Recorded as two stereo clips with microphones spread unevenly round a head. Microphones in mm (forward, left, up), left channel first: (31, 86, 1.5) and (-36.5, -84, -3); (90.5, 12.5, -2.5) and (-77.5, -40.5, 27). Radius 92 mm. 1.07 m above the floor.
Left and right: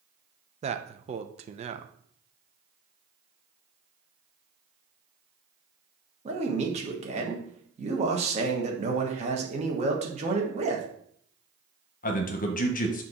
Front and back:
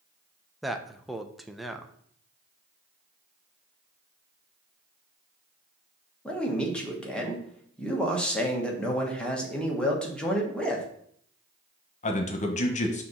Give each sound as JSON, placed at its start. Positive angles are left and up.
{"t": 0.6, "sound": "a man speaking", "azimuth_deg": -65, "distance_m": 0.5}
{"t": 6.2, "sound": "a man speaking", "azimuth_deg": -60, "distance_m": 1.3}
{"t": 12.0, "sound": "a man speaking", "azimuth_deg": 35, "distance_m": 1.0}